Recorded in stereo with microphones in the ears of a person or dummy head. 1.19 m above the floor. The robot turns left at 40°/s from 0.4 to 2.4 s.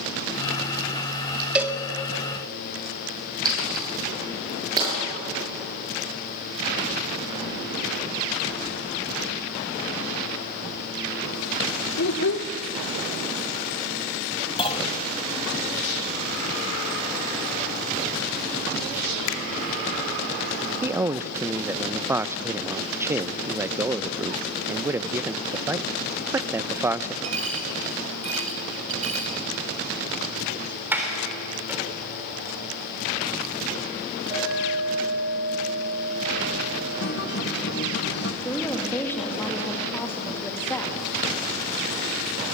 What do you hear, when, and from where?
1.6 s a cowbell: centre (ahead or behind), 1.5 m; by 1.8 s 10° right (ahead or behind), 1.5 m
3.5 s a dropped coin: 20° right (ahead or behind), 8.5 m
12.0 s a child speaking: 55° left (ahead or behind), 0.6 m
14.6 s a clunk: 35° left (ahead or behind), 2 m
19.3 s a finger snap: 80° left, 2.5 m
20.8 s a man speaking: 20° right (ahead or behind), 0.5 m
27.2 s a dropped coin: 45° right (ahead or behind), 1.9 m
30.9 s a sliding door: 15° right (ahead or behind), 3.5 m
34.3 s a clink: 75° right (ahead or behind), 7 m
37.0 s a guitar: 60° left (ahead or behind), 1.0 m
38.4 s a woman speaking: 10° left (ahead or behind), 2.5 m